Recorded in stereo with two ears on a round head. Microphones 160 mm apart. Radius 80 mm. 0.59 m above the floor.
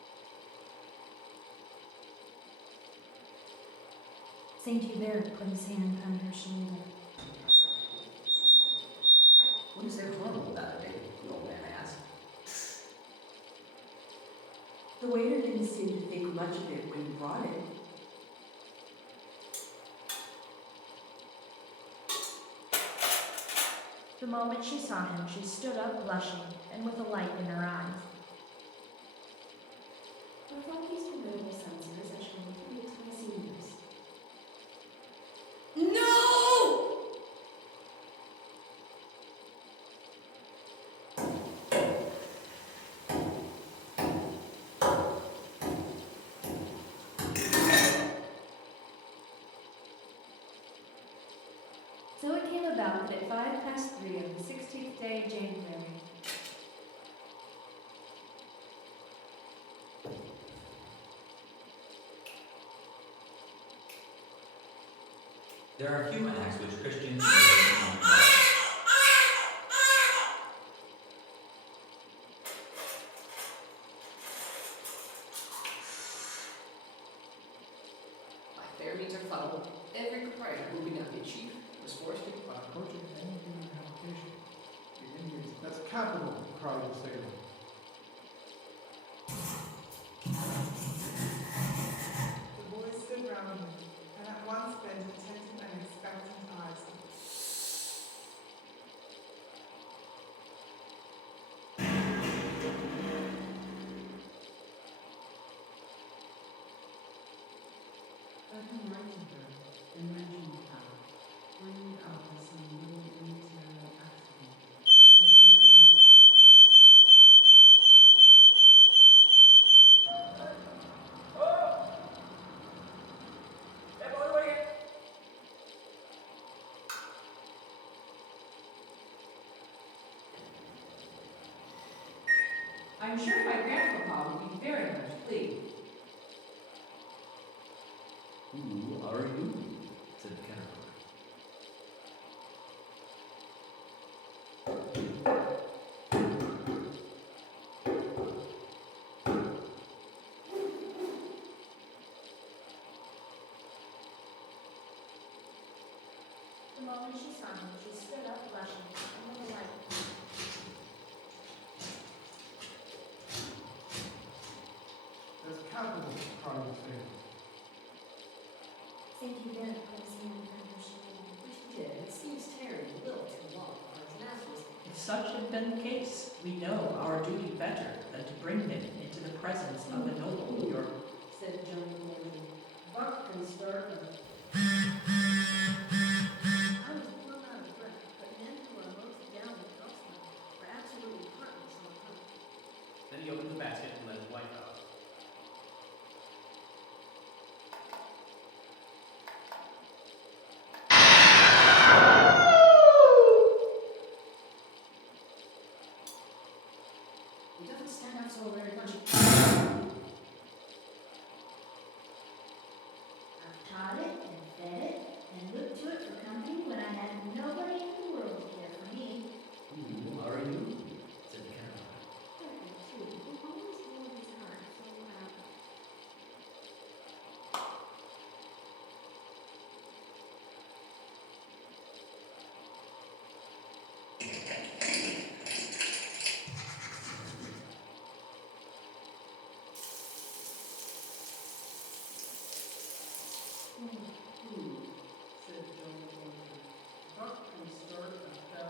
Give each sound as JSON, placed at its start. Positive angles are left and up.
{"t": 4.6, "sound": "a woman speaking", "side_deg": 10, "distance_m": 0.6}
{"t": 7.2, "sound": "a fire alarm", "side_deg": -15, "distance_m": 1.9}
{"t": 9.8, "sound": "a man speaking", "side_deg": -15, "distance_m": 0.8}
{"t": 12.5, "sound": "breathing", "side_deg": 75, "distance_m": 0.6}
{"t": 15.0, "sound": "a woman speaking", "side_deg": -15, "distance_m": 1.2}
{"t": 19.5, "sound": "a crack", "side_deg": -10, "distance_m": 1.3}
{"t": 22.7, "sound": "cutlery clinking", "side_deg": 35, "distance_m": 0.5}
{"t": 24.2, "sound": "a woman speaking", "side_deg": -5, "distance_m": 0.6}
{"t": 30.5, "sound": "a woman speaking", "side_deg": -40, "distance_m": 1.6}
{"t": 35.8, "sound": "a shout", "side_deg": -30, "distance_m": 0.9}
{"t": 41.2, "sound": "tapping", "side_deg": -70, "distance_m": 1.8}
{"t": 47.4, "sound": "dishes clattering", "side_deg": 50, "distance_m": 0.5}
{"t": 52.2, "sound": "a woman speaking", "side_deg": -20, "distance_m": 0.7}
{"t": 56.2, "sound": "scissors", "side_deg": 0, "distance_m": 1.0}
{"t": 60.0, "sound": "a finger snap", "side_deg": 10, "distance_m": 1.6}
{"t": 65.8, "sound": "a man speaking", "side_deg": -40, "distance_m": 1.6}
{"t": 67.2, "sound": "a baby crying", "side_deg": -85, "distance_m": 1.9}
{"t": 72.4, "sound": "cutlery clinking", "side_deg": -10, "distance_m": 1.1}
{"t": 75.3, "sound": "a camera shutter", "side_deg": 0, "distance_m": 1.6}
{"t": 78.6, "sound": "a man speaking", "side_deg": -25, "distance_m": 1.0}
{"t": 82.5, "sound": "a man speaking", "side_deg": 35, "distance_m": 0.7}
{"t": 85.6, "sound": "a man speaking", "side_deg": -20, "distance_m": 0.7}
{"t": 89.3, "sound": "writing", "side_deg": 25, "distance_m": 1.3}
{"t": 92.6, "sound": "a woman speaking", "side_deg": -45, "distance_m": 1.8}
{"t": 97.1, "sound": "a hiss", "side_deg": -40, "distance_m": 1.2}
{"t": 101.8, "sound": "knocking", "side_deg": 45, "distance_m": 0.6}
{"t": 108.5, "sound": "a woman speaking", "side_deg": -5, "distance_m": 1.4}
{"t": 114.8, "sound": "a fire alarm", "side_deg": 25, "distance_m": 1.9}
{"t": 120.1, "sound": "a shout", "side_deg": -15, "distance_m": 0.6}
{"t": 126.9, "sound": "tapping", "side_deg": -55, "distance_m": 1.4}
{"t": 130.3, "sound": "a microwave", "side_deg": -45, "distance_m": 1.5}
{"t": 133.0, "sound": "a woman speaking", "side_deg": -60, "distance_m": 1.7}
{"t": 138.5, "sound": "a man speaking", "side_deg": 20, "distance_m": 0.6}
{"t": 144.7, "sound": "knocking", "side_deg": 50, "distance_m": 1.3}
{"t": 150.4, "sound": "a whoosh", "side_deg": -45, "distance_m": 1.2}
{"t": 156.8, "sound": "a woman speaking", "side_deg": -55, "distance_m": 1.7}
{"t": 158.7, "sound": "scissors", "side_deg": -25, "distance_m": 1.4}
{"t": 165.4, "sound": "a man speaking", "side_deg": 15, "distance_m": 1.1}
{"t": 169.1, "sound": "a woman speaking", "side_deg": -40, "distance_m": 1.8}
{"t": 171.4, "sound": "a man speaking", "side_deg": 0, "distance_m": 1.3}
{"t": 174.8, "sound": "a woman speaking", "side_deg": -5, "distance_m": 0.8}
{"t": 179.8, "sound": "a woman speaking", "side_deg": -55, "distance_m": 1.6}
{"t": 184.2, "sound": "a phone buzzing", "side_deg": -55, "distance_m": 0.5}
{"t": 186.8, "sound": "a woman speaking", "side_deg": 5, "distance_m": 0.8}
{"t": 193.1, "sound": "a man speaking", "side_deg": 15, "distance_m": 0.9}
{"t": 197.7, "sound": "an alarm clock", "side_deg": -15, "distance_m": 0.6}
{"t": 200.9, "sound": "a scream", "side_deg": 25, "distance_m": 1.0}
{"t": 206.1, "sound": "cutlery clinking", "side_deg": -5, "distance_m": 0.5}
{"t": 207.6, "sound": "a man speaking", "side_deg": 25, "distance_m": 0.9}
{"t": 209.1, "sound": "a drill", "side_deg": 20, "distance_m": 1.1}
{"t": 213.4, "sound": "a woman speaking", "side_deg": -40, "distance_m": 0.9}
{"t": 219.7, "sound": "a man speaking", "side_deg": -50, "distance_m": 1.1}
{"t": 222.4, "sound": "a woman speaking", "side_deg": 20, "distance_m": 0.9}
{"t": 227.5, "sound": "a clap", "side_deg": 25, "distance_m": 0.6}
{"t": 234.2, "sound": "crushing", "side_deg": -25, "distance_m": 1.0}
{"t": 236.5, "sound": "writing", "side_deg": 20, "distance_m": 0.5}
{"t": 239.8, "sound": "frying", "side_deg": -45, "distance_m": 0.7}
{"t": 243.8, "sound": "a woman speaking", "side_deg": -5, "distance_m": 0.9}